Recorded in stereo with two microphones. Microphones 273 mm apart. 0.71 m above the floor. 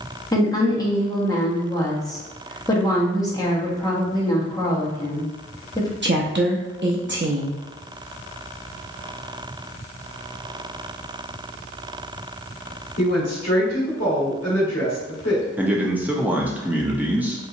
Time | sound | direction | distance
0.3 | a woman speaking | 15° left (ahead or behind) | 1.2 m
6.0 | a woman speaking | 45° right (ahead or behind) | 0.6 m
13.0 | a woman speaking | 65° left (ahead or behind) | 1.9 m
15.6 | a man speaking | 5° right (ahead or behind) | 0.7 m